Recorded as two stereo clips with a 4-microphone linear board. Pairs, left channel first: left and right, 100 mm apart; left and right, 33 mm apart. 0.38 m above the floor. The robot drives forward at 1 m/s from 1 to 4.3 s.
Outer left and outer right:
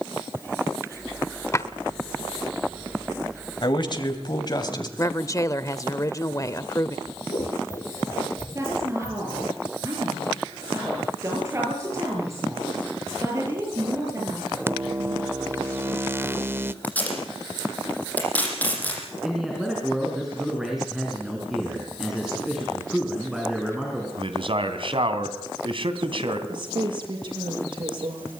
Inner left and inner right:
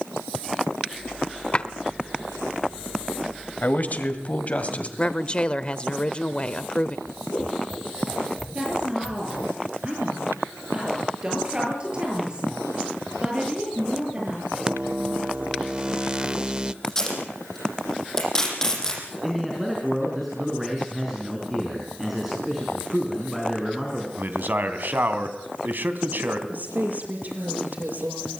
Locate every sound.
1.5 s a drawer: 30° left (ahead or behind), 1.0 m; by 1.7 s 25° left (ahead or behind), 1.1 m
3.6 s a man speaking: 55° left (ahead or behind), 2 m; by 4.9 s 45° left (ahead or behind), 2.5 m
5.0 s a woman speaking: 35° left (ahead or behind), 1.0 m
7.1 s scissors: 55° left (ahead or behind), 1.9 m
8.6 s a woman speaking: 30° right (ahead or behind), 7.5 m
14.7 s a microwave: 25° right (ahead or behind), 0.7 m
16.8 s tape being pulled: 15° left (ahead or behind), 7 m
19.2 s a man speaking: 5° right (ahead or behind), 5.5 m
24.2 s a man speaking: 60° right (ahead or behind), 3 m
26.5 s a woman speaking: 55° right (ahead or behind), 7.5 m